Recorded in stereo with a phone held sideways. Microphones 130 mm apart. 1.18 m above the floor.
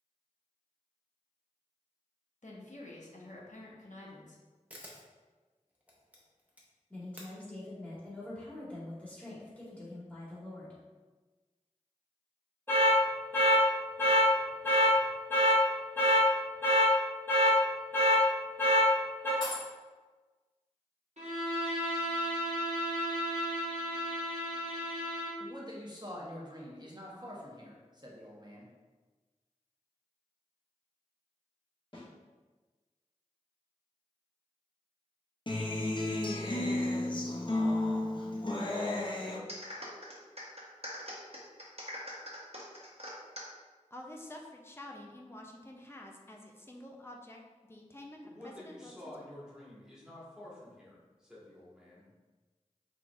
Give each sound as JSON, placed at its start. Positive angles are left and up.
{"t": 2.4, "sound": "a woman speaking", "side_deg": 70, "distance_m": 1.0}
{"t": 4.7, "sound": "a camera shutter", "side_deg": -10, "distance_m": 0.8}
{"t": 6.9, "sound": "a woman speaking", "side_deg": 10, "distance_m": 1.6}
{"t": 12.7, "sound": "an alarm", "side_deg": 20, "distance_m": 1.8}
{"t": 19.4, "sound": "breaking glass", "side_deg": 35, "distance_m": 1.9}
{"t": 21.2, "sound": "a violin", "side_deg": -65, "distance_m": 1.3}
{"t": 25.4, "sound": "a man speaking", "side_deg": -35, "distance_m": 0.9}
{"t": 31.9, "sound": "a snare drum", "side_deg": 40, "distance_m": 1.3}
{"t": 35.5, "sound": "a guitar", "side_deg": 40, "distance_m": 0.6}
{"t": 39.5, "sound": "a clap", "side_deg": -50, "distance_m": 0.9}
{"t": 43.9, "sound": "a woman speaking", "side_deg": 20, "distance_m": 0.5}
{"t": 48.2, "sound": "a man speaking", "side_deg": -5, "distance_m": 1.2}